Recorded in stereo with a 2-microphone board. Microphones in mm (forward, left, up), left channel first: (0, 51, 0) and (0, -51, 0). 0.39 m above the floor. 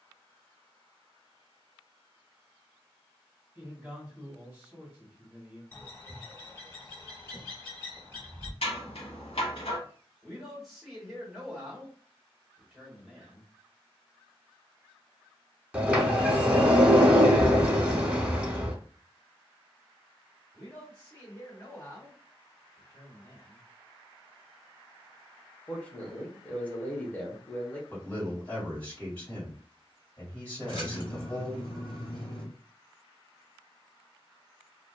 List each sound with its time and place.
3.5 s a man speaking: 15° right (ahead or behind), 1.4 m
5.7 s a bird: 25° left (ahead or behind), 1.5 m
8.6 s scissors: 70° left (ahead or behind), 0.8 m
10.2 s a man speaking: centre (ahead or behind), 1.6 m
15.7 s a sliding door: 15° right (ahead or behind), 0.7 m
20.5 s a man speaking: 25° left (ahead or behind), 1.8 m
25.7 s a man speaking: 15° left (ahead or behind), 0.8 m
27.9 s a man speaking: 20° left (ahead or behind), 1.7 m
30.6 s a splash: 55° left (ahead or behind), 1.3 m